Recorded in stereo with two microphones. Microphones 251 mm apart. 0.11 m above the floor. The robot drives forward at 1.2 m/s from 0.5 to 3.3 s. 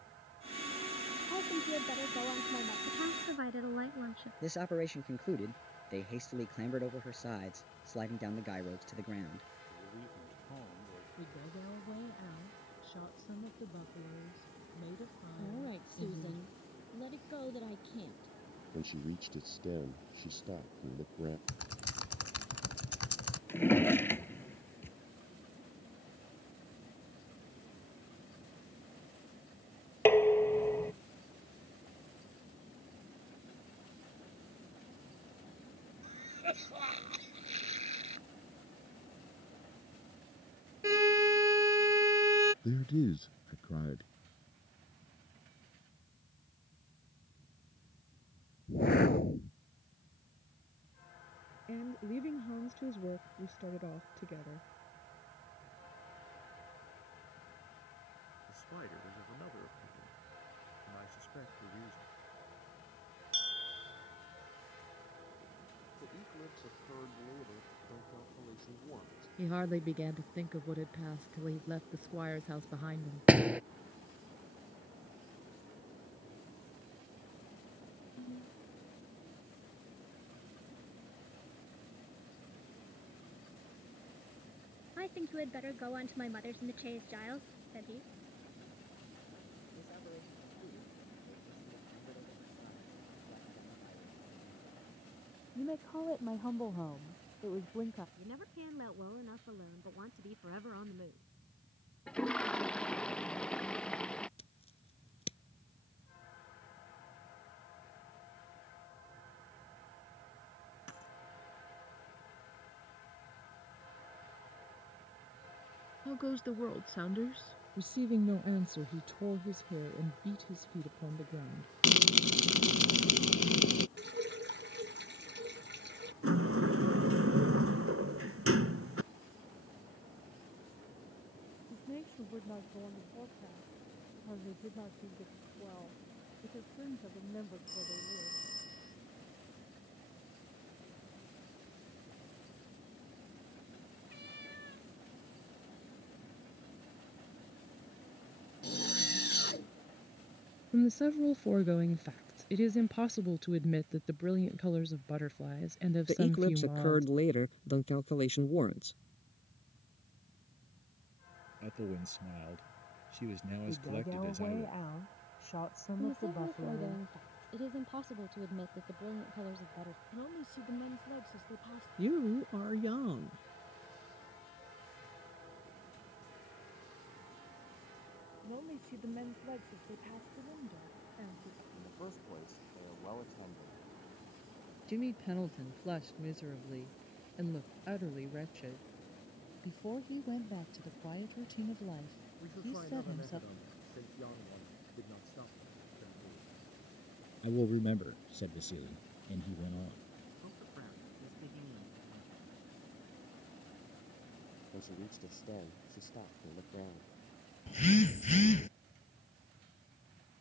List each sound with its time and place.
1.3 s a woman speaking: 15° left (ahead or behind); by 2.8 s 10° left (ahead or behind)
2.9 s a woman speaking: 65° right (ahead or behind)
4.4 s a man speaking: centre (ahead or behind)
9.7 s a man speaking: 25° left (ahead or behind)
11.2 s a woman speaking: 50° left (ahead or behind)
15.4 s a woman speaking: 20° left (ahead or behind)
18.7 s a man speaking: 20° right (ahead or behind)
21.5 s typing on a keyboard: 75° left (ahead or behind)
23.5 s a drawer: 10° left (ahead or behind)
30.1 s dishes clattering: 10° left (ahead or behind)
36.0 s a cough: 25° right (ahead or behind)
40.8 s a violin: 15° right (ahead or behind)
42.6 s a man speaking: 20° left (ahead or behind)
48.7 s a whoosh: 45° left (ahead or behind)
51.7 s a woman speaking: 30° left (ahead or behind)
58.5 s a man speaking: 65° left (ahead or behind)
63.3 s a bell: 60° right (ahead or behind)
66.0 s a man speaking: 20° left (ahead or behind)
69.4 s a woman speaking: 5° right (ahead or behind)
73.3 s a door slam: 5° right (ahead or behind)
78.2 s a ringtone: 80° left
85.0 s a woman speaking: 5° right (ahead or behind)
89.8 s a man speaking: 45° left (ahead or behind)
95.5 s a woman speaking: 5° left (ahead or behind)
98.2 s a woman speaking: 70° right (ahead or behind)
102.1 s a toilet flushing: 5° left (ahead or behind)
104.4 s scissors: 25° left (ahead or behind)
110.9 s a dropped coin: 70° right (ahead or behind)
116.0 s a woman speaking: 5° left (ahead or behind)
117.8 s a woman speaking: 20° right (ahead or behind)
121.8 s frying: 70° left (ahead or behind)
124.0 s dripping: 45° right (ahead or behind)
126.2 s a sliding door: 65° right (ahead or behind)
131.7 s a woman speaking: 10° left (ahead or behind)
137.7 s a phone ringing: 35° left (ahead or behind)
144.1 s a cat meowing: 45° right (ahead or behind)
148.6 s a zipper: 45° left (ahead or behind)
150.7 s a woman speaking: centre (ahead or behind)
156.1 s a man speaking: 25° left (ahead or behind)
161.6 s a man speaking: 30° right (ahead or behind)
163.7 s a woman speaking: 25° left (ahead or behind)
166.0 s a woman speaking: 25° right (ahead or behind)
170.1 s a woman speaking: 60° left (ahead or behind)
172.0 s a woman speaking: 25° right (ahead or behind)
178.4 s a woman speaking: 35° right (ahead or behind)
181.7 s a man speaking: 25° left (ahead or behind)
184.9 s a woman speaking: 5° right (ahead or behind)
189.6 s a woman speaking: 20° left (ahead or behind)
192.4 s a man speaking: 65° left (ahead or behind)
197.4 s a man speaking: 30° left (ahead or behind)
200.4 s a man speaking: 75° right (ahead or behind)
204.7 s a man speaking: 35° left (ahead or behind)
207.7 s a phone buzzing: 30° left (ahead or behind)